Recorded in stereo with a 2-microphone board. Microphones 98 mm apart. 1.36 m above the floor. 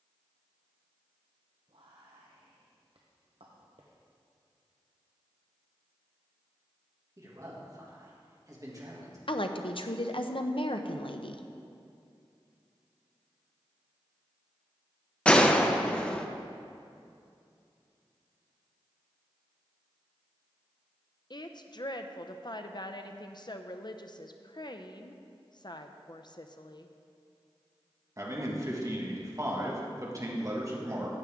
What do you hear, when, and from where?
1.7 s whispering: 70° right (ahead or behind), 0.9 m
7.2 s a man speaking: 35° right (ahead or behind), 2 m
9.3 s a woman speaking: 60° left (ahead or behind), 0.7 m
15.2 s a gunshot: 10° left (ahead or behind), 0.6 m
21.3 s a woman speaking: 50° left (ahead or behind), 0.6 m
28.2 s a man speaking: 35° right (ahead or behind), 1.8 m